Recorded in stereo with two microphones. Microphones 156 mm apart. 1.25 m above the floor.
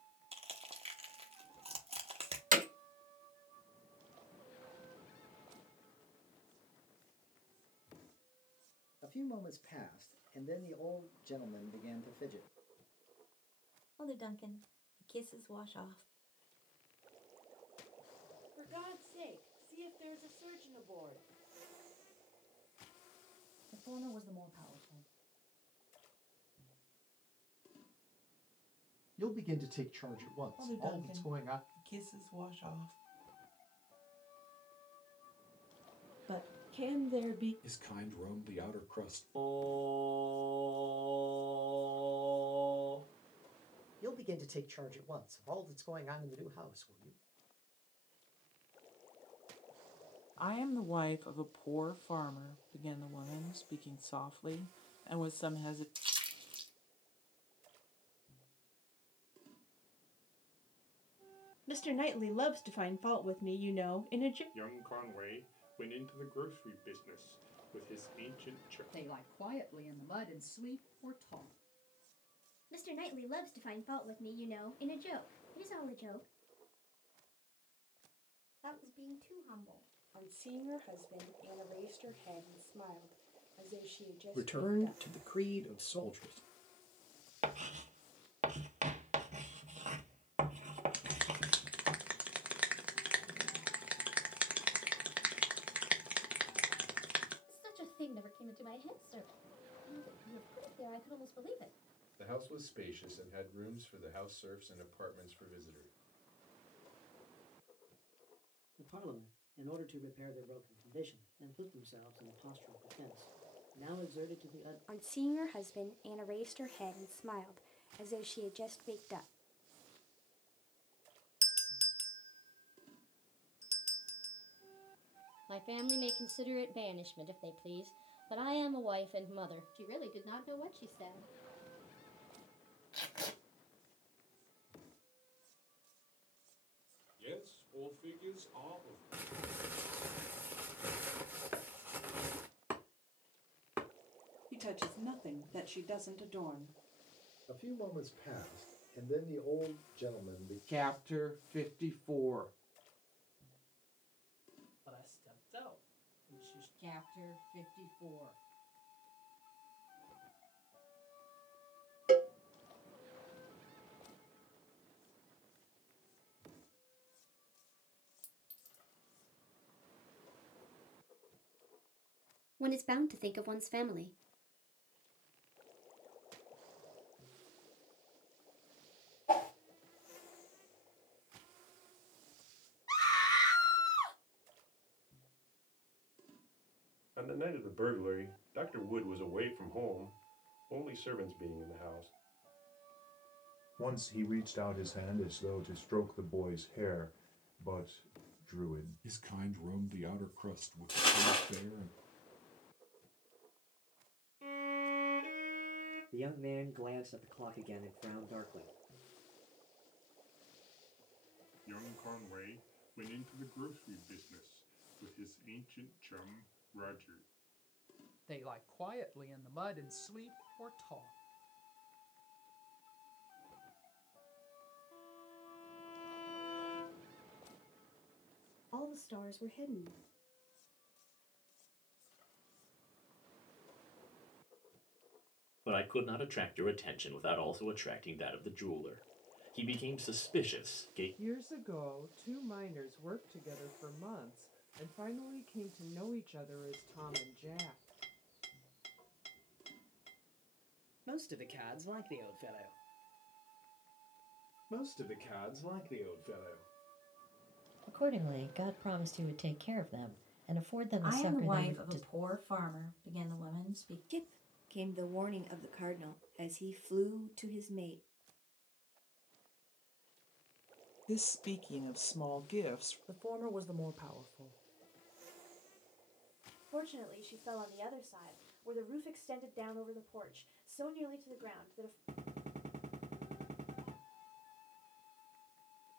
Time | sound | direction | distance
0.3 | crushing | 45° right (ahead or behind) | 0.7 m
2.5 | hammering | 65° right (ahead or behind) | 1.5 m
9.0 | a man speaking | 80° left | 0.9 m
14.0 | a woman speaking | 35° left (ahead or behind) | 1.1 m
18.6 | a woman speaking | 45° right (ahead or behind) | 2 m
23.7 | a woman speaking | 30° right (ahead or behind) | 1.7 m
29.2 | a man speaking | 15° right (ahead or behind) | 1.4 m
30.6 | a woman speaking | 40° right (ahead or behind) | 2 m
36.3 | a woman speaking | 45° right (ahead or behind) | 1.0 m
37.6 | a man speaking | 85° left | 1.7 m
39.4 | singing | 35° right (ahead or behind) | 2.5 m
44.0 | a man speaking | 20° right (ahead or behind) | 1.2 m
50.4 | a woman speaking | 40° left (ahead or behind) | 0.6 m
56.0 | a splash | 35° right (ahead or behind) | 0.8 m
61.7 | a woman speaking | 55° left (ahead or behind) | 0.8 m
64.5 | a man speaking | 60° left (ahead or behind) | 1.3 m
68.9 | a woman speaking | 85° left | 1.0 m
72.7 | a woman speaking | 80° left | 1.0 m
78.6 | a woman speaking | 60° right (ahead or behind) | 2 m
80.1 | a woman speaking | 40° right (ahead or behind) | 1.7 m
84.3 | a man speaking | 45° left (ahead or behind) | 1.4 m
87.4 | writing | 55° right (ahead or behind) | 0.6 m
90.9 | a finger snap | 10° right (ahead or behind) | 0.6 m
97.5 | a woman speaking | 35° left (ahead or behind) | 1.2 m
102.2 | a man speaking | 70° right (ahead or behind) | 1.9 m
108.8 | a man speaking | 55° right (ahead or behind) | 1.6 m
114.9 | a woman speaking | 5° left (ahead or behind) | 0.6 m
121.4 | a doorbell | 50° right (ahead or behind) | 0.5 m
125.5 | a woman speaking | 40° right (ahead or behind) | 0.6 m
129.8 | a woman speaking | 45° left (ahead or behind) | 0.8 m
132.9 | tape being pulled | 30° left (ahead or behind) | 1.3 m
137.2 | a man speaking | 45° right (ahead or behind) | 1.9 m
139.1 | crumpling | 10° right (ahead or behind) | 0.6 m
141.5 | chopping | 15° right (ahead or behind) | 1.0 m
144.5 | a woman speaking | 50° right (ahead or behind) | 1.8 m
147.5 | a man speaking | 70° left (ahead or behind) | 1.9 m
150.7 | a woman speaking | 5° right (ahead or behind) | 0.9 m
154.8 | a man speaking | 55° right (ahead or behind) | 2 m
156.8 | a woman speaking | 40° right (ahead or behind) | 2.5 m
162.1 | a cowbell | 75° right (ahead or behind) | 1.7 m
168.2 | a clink | 45° left (ahead or behind) | 1.6 m
172.6 | a woman speaking | 80° right | 0.6 m
179.3 | a whoosh | 75° left (ahead or behind) | 1.7 m
182.9 | a scream | 25° left (ahead or behind) | 0.7 m
187.2 | a man speaking | 65° right (ahead or behind) | 1.8 m
193.8 | a man speaking | 35° left (ahead or behind) | 0.9 m
199.0 | a man speaking | 75° right (ahead or behind) | 1.2 m
200.9 | crumpling | 35° left (ahead or behind) | 1.3 m
204.4 | a violin | 55° right (ahead or behind) | 1.9 m
206.1 | a man speaking | 70° right (ahead or behind) | 0.9 m
211.7 | a man speaking | 80° left | 2 m
218.3 | a woman speaking | centre (ahead or behind) | 0.8 m
224.9 | a violin | 60° left (ahead or behind) | 1.5 m
228.7 | a woman speaking | 45° left (ahead or behind) | 1.4 m
235.7 | a man speaking | 60° left (ahead or behind) | 1.3 m
241.2 | a woman speaking | 10° right (ahead or behind) | 0.7 m
246.7 | a clink | 45° left (ahead or behind) | 0.9 m
251.1 | a man speaking | 85° right | 0.8 m
254.7 | a man speaking | 80° left | 1.1 m
257.9 | a woman speaking | 50° right (ahead or behind) | 0.8 m
261.0 | a woman speaking | 35° right (ahead or behind) | 2.5 m
264.1 | a woman speaking | 55° right (ahead or behind) | 0.8 m
271.1 | a woman speaking | 45° left (ahead or behind) | 0.7 m
273.1 | a woman speaking | 15° right (ahead or behind) | 0.7 m
276.7 | a woman speaking | 40° right (ahead or behind) | 1.8 m
282.1 | a gunshot | 55° right (ahead or behind) | 0.6 m